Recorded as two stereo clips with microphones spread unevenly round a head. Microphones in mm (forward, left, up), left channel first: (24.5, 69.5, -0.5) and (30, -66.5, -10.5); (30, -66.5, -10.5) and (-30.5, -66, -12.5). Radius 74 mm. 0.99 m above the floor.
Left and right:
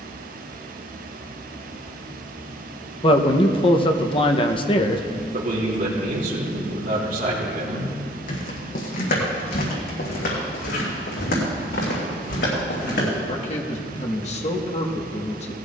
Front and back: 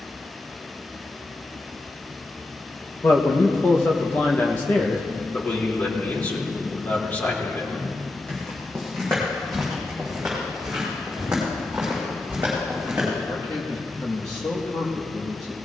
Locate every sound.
3.0 s a man speaking: 55° left, 0.9 m
5.3 s a man speaking: 55° right, 2.5 m
8.3 s footsteps: 75° left, 3 m; by 13.1 s 100° left, 5.5 m
13.3 s a man speaking: 60° left, 1.5 m